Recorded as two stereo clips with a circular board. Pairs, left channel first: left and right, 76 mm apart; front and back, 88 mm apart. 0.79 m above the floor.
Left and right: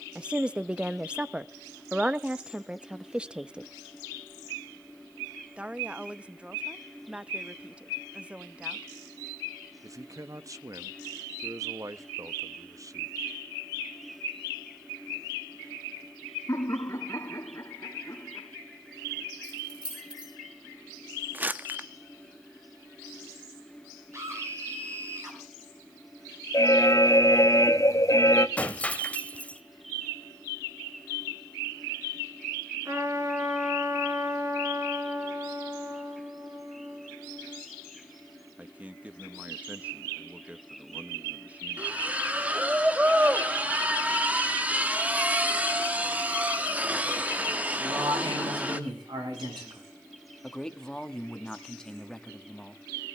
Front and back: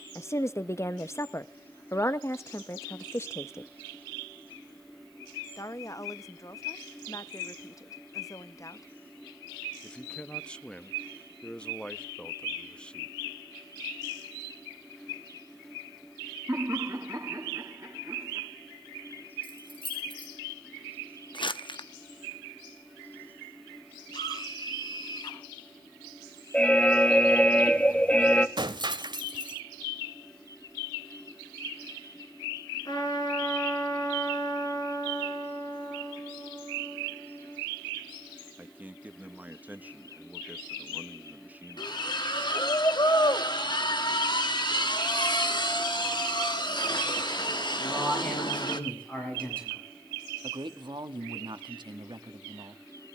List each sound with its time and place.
0.1 s a woman speaking: 25° right, 0.5 m
5.6 s a woman speaking: 20° right, 0.6 m
9.8 s a man speaking: 75° right, 0.7 m
16.5 s laughter: 125° left, 1.6 m
19.4 s keys jangling: 15° right, 7.5 m
21.3 s crumpling: 20° right, 0.6 m
24.1 s a scream: 35° right, 6.5 m
26.5 s an alarm: 75° left, 1.5 m
28.6 s breaking glass: 160° left, 0.9 m
32.9 s a trumpet: 40° right, 5.5 m
38.6 s a man speaking: 135° right, 1.0 m
41.8 s a splash: 20° right, 1.5 m
47.8 s a man speaking: 75° right, 7.5 m
50.4 s a man speaking: 170° left, 1.3 m